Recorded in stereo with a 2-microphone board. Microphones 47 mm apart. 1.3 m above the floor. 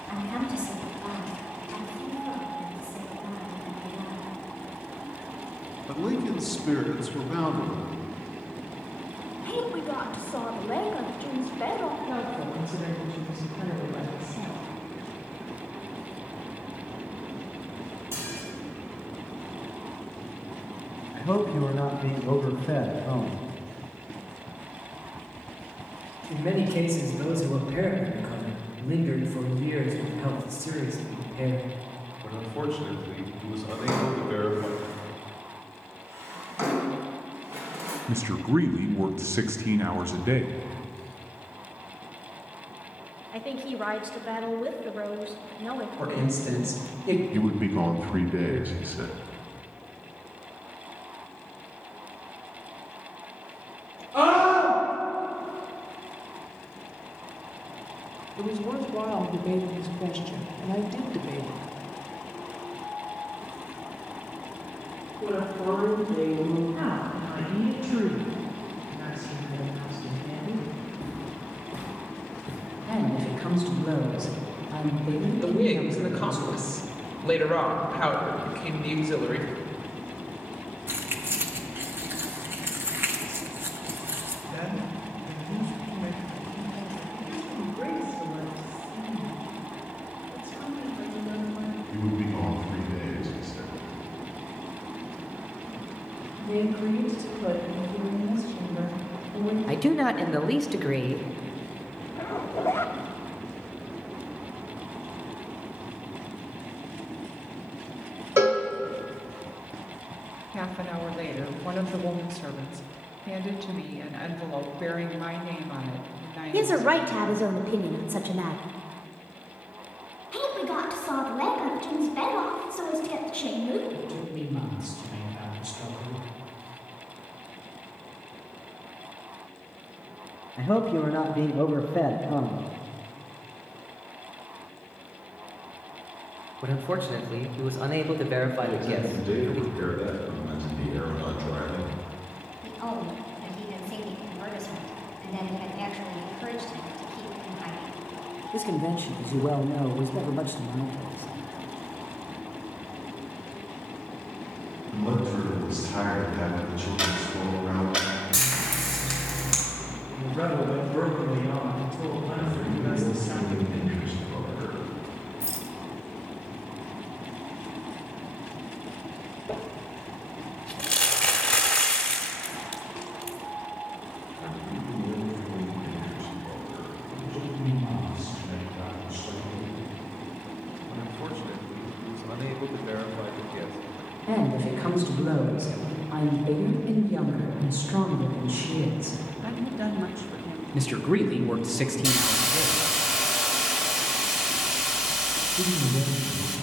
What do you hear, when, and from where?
0.1 s a woman speaking: 20° right (ahead or behind), 1.7 m; by 4.2 s 40° right (ahead or behind), 5.5 m
5.9 s a man speaking: 5° left (ahead or behind), 0.9 m
9.4 s a woman speaking: 35° left (ahead or behind), 0.9 m
12.1 s a woman speaking: 35° right (ahead or behind), 1.2 m
18.1 s dishes clattering: 80° right, 4 m
21.1 s a man speaking: 50° left (ahead or behind), 0.9 m
26.3 s a man speaking: 75° right (ahead or behind), 2 m
32.2 s a man speaking: centre (ahead or behind), 2.5 m
33.7 s a drawer: 70° right (ahead or behind), 3 m
38.1 s a man speaking: 70° right (ahead or behind), 0.5 m
43.3 s a woman speaking: 30° right (ahead or behind), 0.9 m
46.0 s a woman speaking: 85° right, 2.0 m
47.3 s a man speaking: 40° right (ahead or behind), 0.9 m
54.1 s a scream: 45° right (ahead or behind), 4 m
58.4 s a woman speaking: 20° left (ahead or behind), 0.9 m
65.2 s a woman speaking: 15° left (ahead or behind), 3.5 m
66.7 s a woman speaking: 55° right (ahead or behind), 1.3 m
71.0 s footsteps: 55° right (ahead or behind), 3 m; by 72.6 s 65° right (ahead or behind), 3 m
72.9 s a woman speaking: 15° right (ahead or behind), 2 m
75.4 s a woman speaking: 15° left (ahead or behind), 1.6 m
80.9 s keys jangling: 55° right (ahead or behind), 0.8 m
84.5 s a man speaking: 65° right (ahead or behind), 1.4 m
87.1 s a woman speaking: 40° right (ahead or behind), 3.5 m
91.9 s a man speaking: 5° left (ahead or behind), 2.5 m
96.4 s a woman speaking: 80° right, 1.7 m
99.7 s a man speaking: centre (ahead or behind), 0.6 m
102.2 s a zipper: 60° left (ahead or behind), 0.5 m
108.4 s a cowbell: 75° right (ahead or behind), 0.9 m
110.5 s a woman speaking: centre (ahead or behind), 0.9 m
116.5 s a woman speaking: 50° right (ahead or behind), 0.8 m
120.3 s a woman speaking: 25° left (ahead or behind), 1.6 m
123.9 s a man speaking: 15° right (ahead or behind), 3 m
130.6 s a man speaking: 40° left (ahead or behind), 0.5 m
136.6 s a man speaking: 45° right (ahead or behind), 0.8 m
138.6 s a man speaking: 35° right (ahead or behind), 2.5 m
142.6 s a woman speaking: 20° left (ahead or behind), 1.9 m
148.5 s a man speaking: 45° left (ahead or behind), 0.6 m
154.9 s a man speaking: 30° right (ahead or behind), 3.5 m
157.0 s ticking: 20° right (ahead or behind), 1.5 m
158.3 s frying: centre (ahead or behind), 3 m
160.1 s a man speaking: 20° left (ahead or behind), 2.5 m
162.3 s a man speaking: 35° right (ahead or behind), 3.5 m
165.4 s a rattle: 65° right (ahead or behind), 0.7 m
169.5 s crumpling: 25° left (ahead or behind), 1.1 m
174.4 s a man speaking: 85° right, 1.8 m
177.1 s a man speaking: 60° right (ahead or behind), 3.5 m
180.9 s a man speaking: 70° right (ahead or behind), 0.9 m
184.3 s a woman speaking: 50° right (ahead or behind), 1.9 m
189.4 s a woman speaking: 65° right (ahead or behind), 0.8 m
190.7 s a man speaking: 5° right (ahead or behind), 1.0 m
192.0 s a hiss: 10° right (ahead or behind), 1.2 m
195.6 s a man speaking: 65° right (ahead or behind), 1.6 m